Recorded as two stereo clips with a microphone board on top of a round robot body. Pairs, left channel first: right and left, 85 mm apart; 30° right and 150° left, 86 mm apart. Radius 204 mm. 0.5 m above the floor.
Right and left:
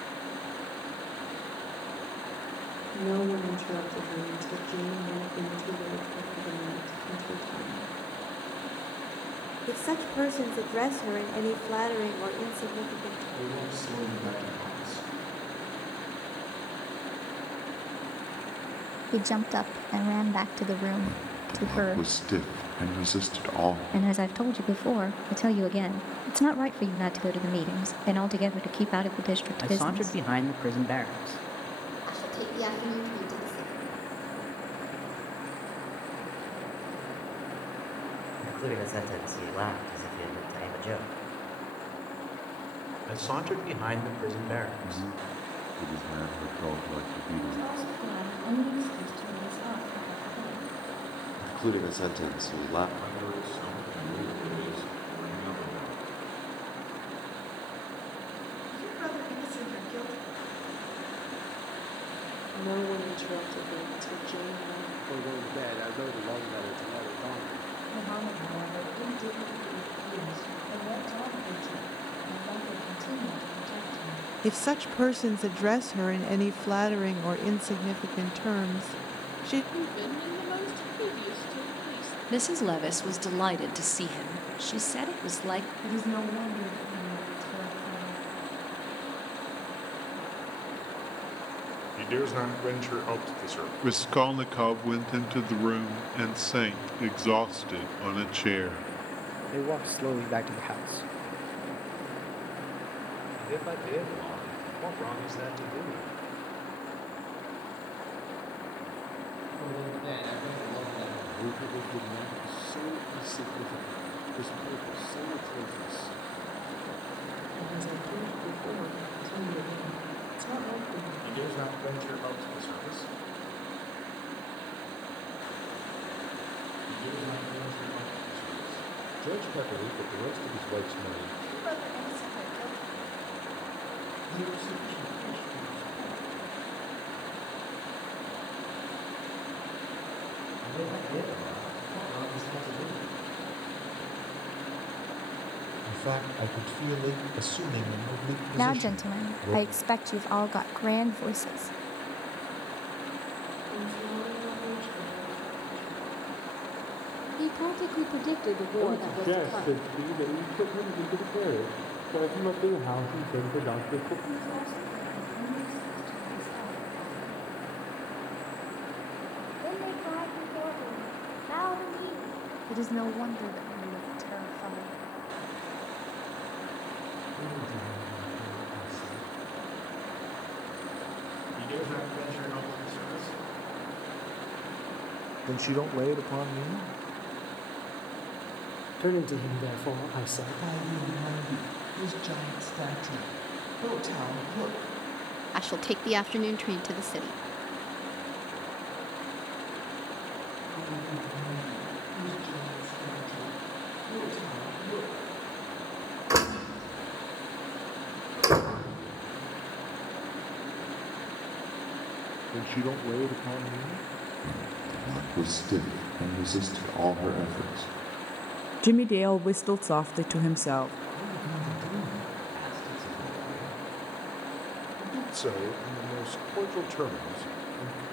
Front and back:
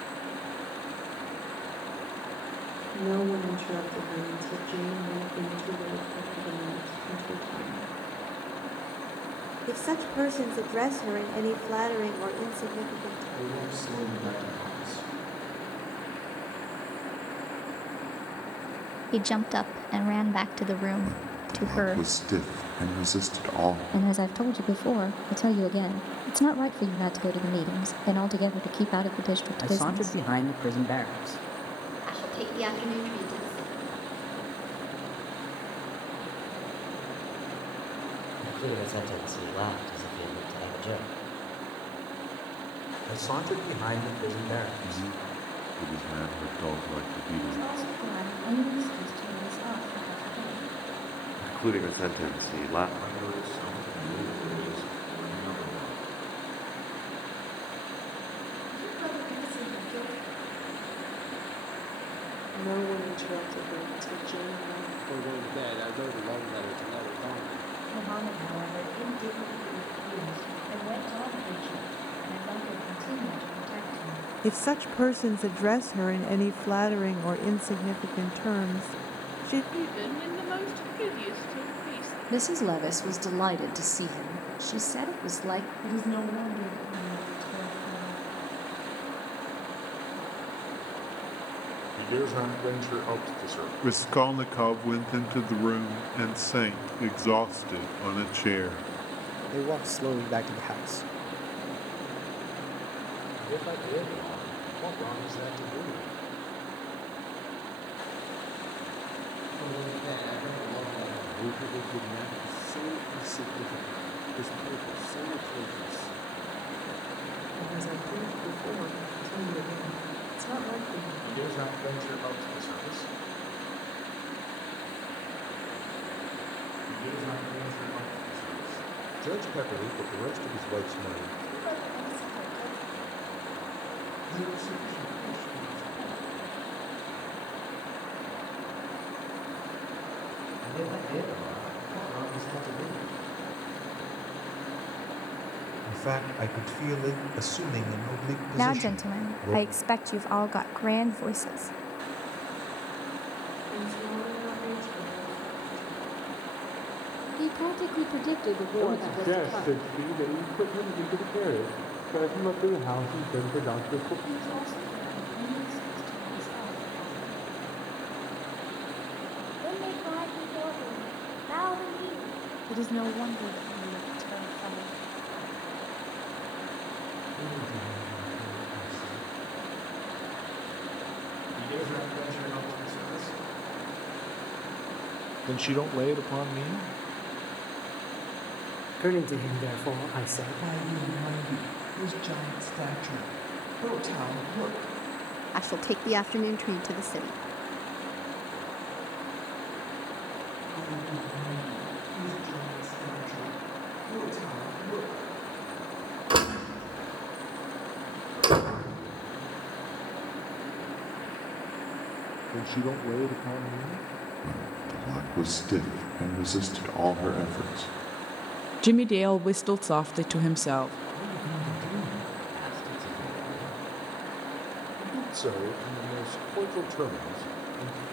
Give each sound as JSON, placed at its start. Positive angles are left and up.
{"t": 2.9, "sound": "a woman speaking", "azimuth_deg": -150, "distance_m": 2.5}
{"t": 9.7, "sound": "a woman speaking", "azimuth_deg": -150, "distance_m": 1.9}
{"t": 13.3, "sound": "a man speaking", "azimuth_deg": 135, "distance_m": 7.5}
{"t": 19.1, "sound": "a woman speaking", "azimuth_deg": 50, "distance_m": 0.8}
{"t": 21.0, "sound": "a man speaking", "azimuth_deg": -165, "distance_m": 1.9}
{"t": 23.9, "sound": "a woman speaking", "azimuth_deg": -15, "distance_m": 1.4}
{"t": 29.6, "sound": "a man speaking", "azimuth_deg": -20, "distance_m": 1.2}
{"t": 32.1, "sound": "a woman speaking", "azimuth_deg": -135, "distance_m": 4.5}
{"t": 38.4, "sound": "a man speaking", "azimuth_deg": -25, "distance_m": 3.0}
{"t": 43.0, "sound": "a man speaking", "azimuth_deg": 10, "distance_m": 3.5}
{"t": 44.8, "sound": "a man speaking", "azimuth_deg": 45, "distance_m": 1.5}
{"t": 47.4, "sound": "a woman speaking", "azimuth_deg": 115, "distance_m": 5.0}
{"t": 51.4, "sound": "a man speaking", "azimuth_deg": -100, "distance_m": 1.9}
{"t": 53.0, "sound": "a man speaking", "azimuth_deg": 120, "distance_m": 7.5}
{"t": 58.7, "sound": "a woman speaking", "azimuth_deg": 175, "distance_m": 7.0}
{"t": 62.5, "sound": "a woman speaking", "azimuth_deg": -60, "distance_m": 2.5}
{"t": 65.0, "sound": "a man speaking", "azimuth_deg": 145, "distance_m": 1.5}
{"t": 67.9, "sound": "a woman speaking", "azimuth_deg": -135, "distance_m": 3.5}
{"t": 74.4, "sound": "a woman speaking", "azimuth_deg": 5, "distance_m": 0.8}
{"t": 79.7, "sound": "a woman speaking", "azimuth_deg": -105, "distance_m": 1.4}
{"t": 82.3, "sound": "a woman speaking", "azimuth_deg": 180, "distance_m": 1.8}
{"t": 85.8, "sound": "a woman speaking", "azimuth_deg": -30, "distance_m": 6.5}
{"t": 92.0, "sound": "a man speaking", "azimuth_deg": 180, "distance_m": 2.5}
{"t": 93.8, "sound": "a man speaking", "azimuth_deg": 15, "distance_m": 1.2}
{"t": 99.5, "sound": "a man speaking", "azimuth_deg": 150, "distance_m": 0.9}
{"t": 103.4, "sound": "a man speaking", "azimuth_deg": -5, "distance_m": 3.5}
{"t": 109.5, "sound": "a man speaking", "azimuth_deg": -75, "distance_m": 6.5}
{"t": 111.2, "sound": "a man speaking", "azimuth_deg": -85, "distance_m": 2.0}
{"t": 117.6, "sound": "a woman speaking", "azimuth_deg": 90, "distance_m": 3.5}
{"t": 121.2, "sound": "a man speaking", "azimuth_deg": -65, "distance_m": 4.0}
{"t": 126.9, "sound": "a man speaking", "azimuth_deg": 100, "distance_m": 4.5}
{"t": 129.2, "sound": "a man speaking", "azimuth_deg": 100, "distance_m": 2.0}
{"t": 131.4, "sound": "a woman speaking", "azimuth_deg": -10, "distance_m": 5.5}
{"t": 134.3, "sound": "a man speaking", "azimuth_deg": -80, "distance_m": 6.0}
{"t": 140.6, "sound": "a man speaking", "azimuth_deg": -145, "distance_m": 9.5}
{"t": 145.8, "sound": "a man speaking", "azimuth_deg": 100, "distance_m": 2.0}
{"t": 148.6, "sound": "a woman speaking", "azimuth_deg": -70, "distance_m": 0.8}
{"t": 153.7, "sound": "a woman speaking", "azimuth_deg": 100, "distance_m": 4.5}
{"t": 157.4, "sound": "a woman speaking", "azimuth_deg": -60, "distance_m": 2.0}
{"t": 158.8, "sound": "a man speaking", "azimuth_deg": -75, "distance_m": 1.8}
{"t": 164.2, "sound": "a woman speaking", "azimuth_deg": -75, "distance_m": 5.0}
{"t": 169.6, "sound": "a woman speaking", "azimuth_deg": -150, "distance_m": 3.0}
{"t": 172.7, "sound": "a woman speaking", "azimuth_deg": -50, "distance_m": 1.3}
{"t": 177.3, "sound": "a man speaking", "azimuth_deg": 145, "distance_m": 6.0}
{"t": 181.6, "sound": "a man speaking", "azimuth_deg": -165, "distance_m": 6.0}
{"t": 185.5, "sound": "a man speaking", "azimuth_deg": 75, "distance_m": 1.2}
{"t": 189.0, "sound": "a man speaking", "azimuth_deg": -95, "distance_m": 1.9}
{"t": 190.6, "sound": "a woman speaking", "azimuth_deg": 130, "distance_m": 5.0}
{"t": 195.5, "sound": "a woman speaking", "azimuth_deg": 10, "distance_m": 0.9}
{"t": 200.7, "sound": "a woman speaking", "azimuth_deg": -90, "distance_m": 8.0}
{"t": 206.3, "sound": "a door slam", "azimuth_deg": 140, "distance_m": 3.0}
{"t": 212.5, "sound": "a man speaking", "azimuth_deg": -20, "distance_m": 1.1}
{"t": 214.4, "sound": "a man speaking", "azimuth_deg": 65, "distance_m": 2.5}
{"t": 218.8, "sound": "a woman speaking", "azimuth_deg": -115, "distance_m": 0.7}
{"t": 221.2, "sound": "a man speaking", "azimuth_deg": 135, "distance_m": 6.5}
{"t": 225.0, "sound": "a man speaking", "azimuth_deg": -175, "distance_m": 2.0}